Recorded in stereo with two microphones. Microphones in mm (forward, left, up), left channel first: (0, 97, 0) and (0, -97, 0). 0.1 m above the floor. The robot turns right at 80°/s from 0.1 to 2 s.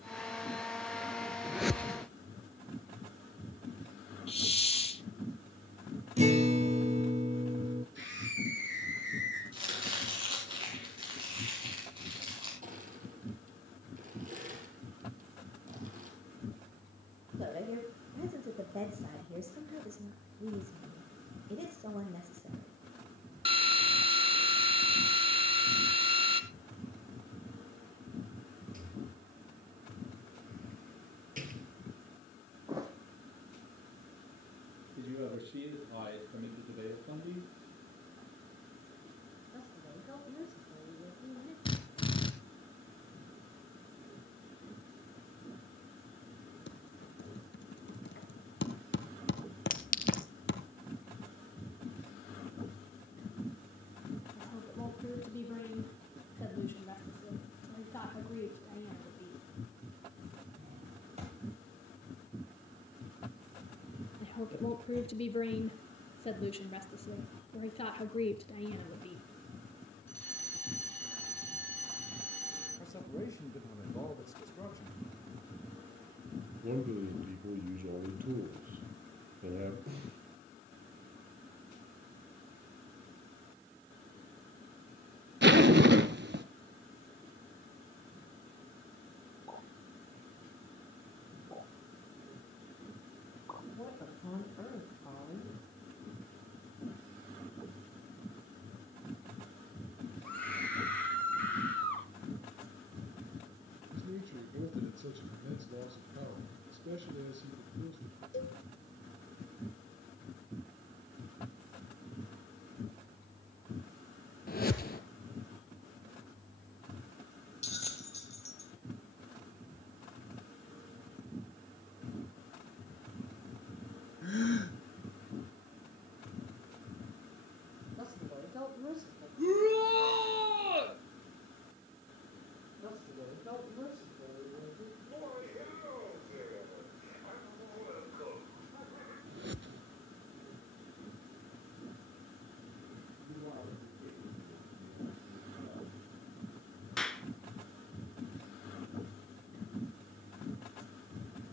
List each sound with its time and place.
1.4 s a whoosh: 10° right (ahead or behind), 0.7 m; by 2.0 s 20° left (ahead or behind), 0.7 m
4.3 s a hiss: 30° left (ahead or behind), 0.6 m
6.2 s a guitar: 35° right (ahead or behind), 0.6 m
8.0 s a scream: 70° right (ahead or behind), 6 m
9.5 s chopping: 25° right (ahead or behind), 5.5 m
12.6 s crushing: 40° right (ahead or behind), 3 m
17.4 s a woman speaking: 30° right (ahead or behind), 4.5 m
23.4 s a drill: 30° right (ahead or behind), 1.0 m
28.7 s a rattle: 45° right (ahead or behind), 1.3 m
32.7 s a thud: 20° right (ahead or behind), 1.8 m
34.9 s a man speaking: 60° right (ahead or behind), 4 m
39.5 s a man speaking: 5° right (ahead or behind), 2 m
41.6 s a drill: 25° left (ahead or behind), 1.1 m
46.7 s typing on a keyboard: 65° left (ahead or behind), 1.3 m
49.7 s a clink: 45° left (ahead or behind), 1.3 m
54.4 s a woman speaking: 10° left (ahead or behind), 4 m
60.6 s a drawer: 35° right (ahead or behind), 4 m
64.2 s a woman speaking: 30° left (ahead or behind), 1.9 m
70.1 s a fire alarm: 10° left (ahead or behind), 6 m
72.8 s a man speaking: 15° left (ahead or behind), 2.5 m
76.6 s a man speaking: 45° right (ahead or behind), 2.5 m
79.9 s a snare drum: 55° right (ahead or behind), 7 m
85.4 s a zipper: 65° right (ahead or behind), 0.7 m
89.5 s a pop: 20° left (ahead or behind), 6.5 m
93.8 s a woman speaking: 10° left (ahead or behind), 6 m
100.2 s a scream: 5° left (ahead or behind), 5.5 m
103.9 s a man speaking: 70° right (ahead or behind), 3.5 m
108.3 s a cowbell: 80° left, 1.2 m
114.5 s a whoosh: 50° left (ahead or behind), 1.4 m
117.6 s a bell: 35° left (ahead or behind), 2 m
124.2 s a gasp: 70° left (ahead or behind), 1.3 m
128.0 s a man speaking: 20° right (ahead or behind), 5.5 m
129.4 s a shout: 55° right (ahead or behind), 2.5 m
132.8 s a man speaking: 15° right (ahead or behind), 6 m
135.0 s laughter: 30° right (ahead or behind), 9.5 m
139.3 s a whoosh: 70° right (ahead or behind), 0.5 m
142.9 s a man speaking: 70° right (ahead or behind), 4 m
147.0 s a clap: 5° left (ahead or behind), 0.9 m